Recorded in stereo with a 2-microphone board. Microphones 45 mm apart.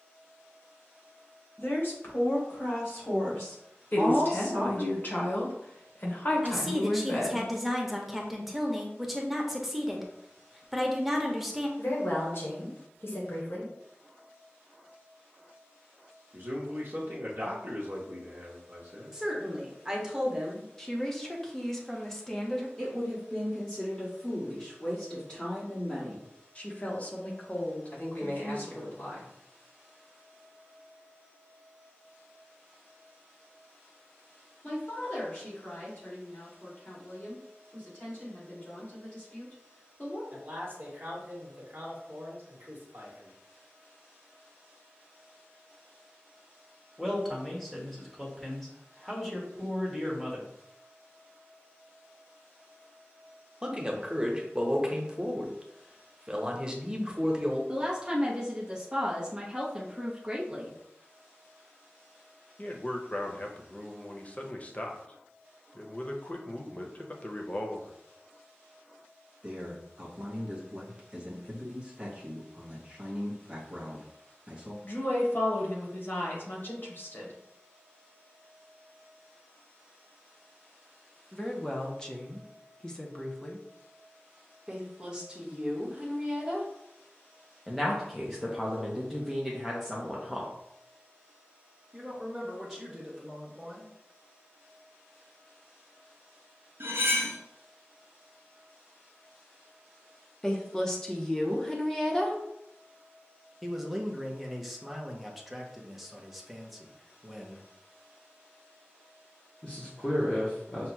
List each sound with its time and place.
1.6 s a woman speaking: 55° left (ahead or behind), 1.3 m; by 4.9 s 35° left (ahead or behind), 3.5 m
3.9 s a woman speaking: 45° left (ahead or behind), 1.0 m
6.4 s a woman speaking: 5° right (ahead or behind), 0.7 m
11.8 s a woman speaking: 60° left (ahead or behind), 1.0 m
16.3 s a man speaking: 65° right (ahead or behind), 0.9 m
19.1 s a woman speaking: 15° right (ahead or behind), 0.8 m
20.8 s a woman speaking: 10° left (ahead or behind), 0.8 m
22.8 s a woman speaking: 30° left (ahead or behind), 1.6 m
26.6 s a woman speaking: 30° left (ahead or behind), 0.9 m
27.9 s a man speaking: 50° left (ahead or behind), 1.7 m
34.6 s a woman speaking: 40° left (ahead or behind), 2 m
40.3 s a man speaking: 50° right (ahead or behind), 1.2 m
47.0 s a man speaking: 5° left (ahead or behind), 1.3 m
53.6 s a man speaking: 20° right (ahead or behind), 0.8 m
57.7 s a woman speaking: 15° right (ahead or behind), 0.8 m
62.6 s a man speaking: 30° left (ahead or behind), 0.6 m
69.4 s a man speaking: 20° right (ahead or behind), 0.8 m
74.8 s a woman speaking: 50° left (ahead or behind), 1.1 m
81.3 s a woman speaking: 15° left (ahead or behind), 0.7 m
84.7 s a woman speaking: 15° right (ahead or behind), 1.1 m
87.7 s a woman speaking: 5° left (ahead or behind), 0.6 m
91.9 s a woman speaking: 5° right (ahead or behind), 0.8 m
96.8 s cutlery clinking: 55° right (ahead or behind), 0.7 m
100.4 s a woman speaking: 10° left (ahead or behind), 0.7 m
103.6 s a man speaking: centre (ahead or behind), 0.7 m
109.6 s a man speaking: 25° left (ahead or behind), 0.8 m